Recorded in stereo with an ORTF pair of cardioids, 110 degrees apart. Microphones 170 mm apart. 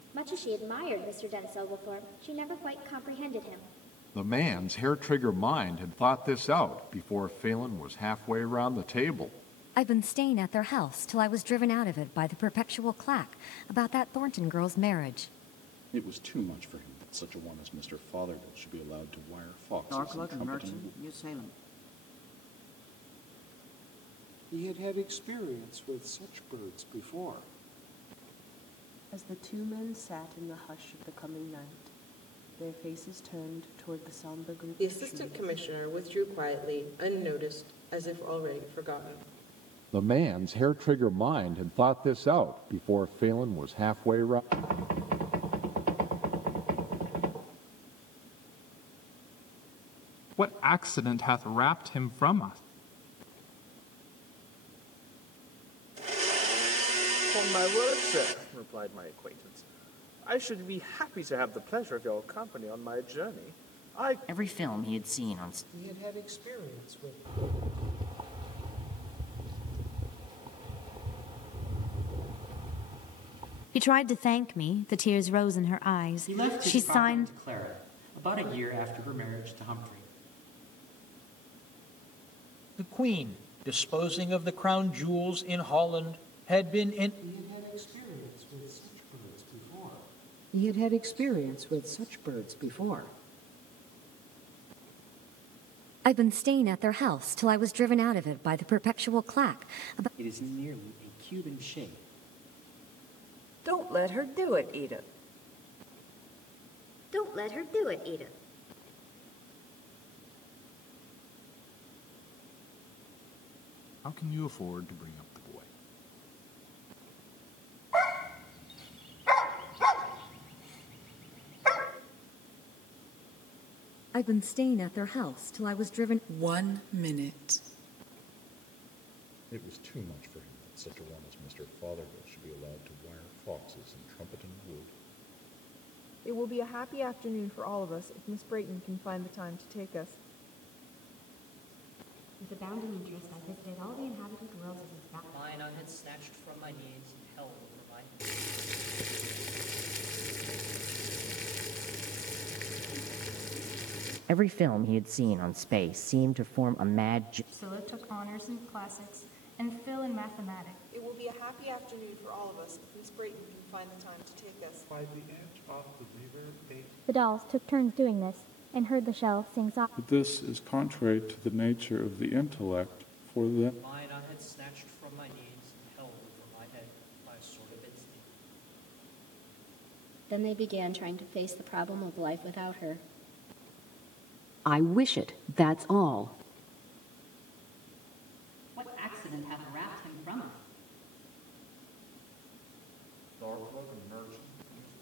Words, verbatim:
Much as she admired Mister Dence Oglethorpe, she never quite comprehended him. The man's hair-trigger mind had thought this out before Phelan was halfway around the table. I've been staying at their house till I was driven out of it by the perpetual clack about that Thornton girl's marriage. It was too much for him that such a one as Mister Fothergill should be allowed to wire foxes Darklook and Merton, New Salem. He had had experience with such birds before. As the two men sat in the hush of the coming night, their faces turned toward the somber group. The assistant commissioner withdrew quietly, unnoticed, as if already forgotten. The man's hair-trigger mind had thought this out before Phelan was halfway around. What accident hath rapt him from us? "On my word, sir," replied my acquaintance, "I should be happy to have the pleasure of your company on my journey. I..." Every film he had seen on... He had had experience with... He tried to thank me. The tears rose in her eyes. He left his she signed to Clara about a year after her marriage to Humphrey. The Queen, disposing of the crown jewels in Holland, had been in... He had had experience with such birds before. He had had experience with such birds before. I've been staying at their house till I was driven out of it by the perpetual clack. About it is nearly a Cuban shape. Don't let her do it, Edith. Don't let her do it, Edith. How can you afford to bring up the boy? I've been staying at their house till I was driven... One minute. It was too much for him that such a one as Mister Fothergill should be allowed to wire foxes and Trumpeton Wood. It will be a happy afternoon for all of us if Miss Brayton can find the time to take us. With abounding interest, I visited all the inhabited worlds as his back. Mine I had snatched from my knees and held over my head. Every film he had seen on space seemed to form a mad... Priscilla took honors in classics and Phil in mathematics. It will be a happy afternoon for all of us if Miss Brayton can find the time to take us. By the edge of the river, they... The dolls took turns doing this and heard the shell sing soft. But this is contrary to the nature of the intellect, for the... Mine I had snatched from my knees and held over my head by a sort of instinct. Then they began trying to face the problem of life without her. I wish it, that's all. What accident hath wrapped him from us? Darklook and Merchant.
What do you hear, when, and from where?
0.1 s a woman speaking: 40° right, 4 m
4.2 s a man speaking: 10° left, 1.5 m
9.8 s a woman speaking: 65° left, 0.6 m
15.9 s a man speaking: 45° right, 2.5 m
19.9 s a man speaking: 5° left, 2 m
24.5 s a woman speaking: 35° right, 2.5 m
29.1 s a woman speaking: straight ahead, 1.8 m
34.8 s a woman speaking: 35° right, 3.5 m
39.9 s a man speaking: 35° right, 0.5 m
44.5 s knocking: 50° right, 2.5 m
50.4 s a man speaking: 25° left, 1.0 m
56.0 s a blender: 40° right, 2.0 m
57.3 s a man speaking: 15° right, 1.5 m
64.3 s a man speaking: straight ahead, 2 m
65.7 s a woman speaking: 20° right, 5 m
67.2 s a rattle: 25° right, 2 m
73.8 s a woman speaking: 50° left, 0.7 m
76.3 s a man speaking: 50° right, 10 m
82.8 s a man speaking: 5° right, 1.7 m
87.2 s a woman speaking: 35° right, 8.5 m
90.5 s a woman speaking: 65° right, 2.0 m
96.0 s a woman speaking: 70° right, 0.7 m
100.2 s a man speaking: 55° right, 3 m
103.7 s a woman speaking: 15° right, 2 m
107.1 s a woman speaking: straight ahead, 4 m
114.0 s a man speaking: 25° left, 1.1 m
117.9 s a dog barking: straight ahead, 2.5 m
124.1 s a woman speaking: 15° left, 1.5 m
126.3 s a woman speaking: 70° right, 1.6 m
129.5 s a man speaking: straight ahead, 4.5 m
136.2 s a woman speaking: 10° left, 0.9 m
142.4 s a woman speaking: 5° right, 6 m
145.3 s a man speaking: 65° right, 8 m
148.2 s boiling: 5° left, 3.5 m
154.3 s a man speaking: 65° right, 0.6 m
157.5 s a woman speaking: 10° right, 7.5 m
160.9 s a woman speaking: 35° right, 5.5 m
164.9 s a man speaking: 45° right, 5.5 m
167.1 s a woman speaking: 35° right, 0.5 m
170.0 s a man speaking: 10° left, 2 m
173.8 s a man speaking: 60° right, 9.5 m
180.3 s a woman speaking: 40° right, 2 m
184.7 s a woman speaking: 5° right, 0.6 m
188.8 s a man speaking: 45° right, 9 m
193.4 s a man speaking: 60° right, 5.5 m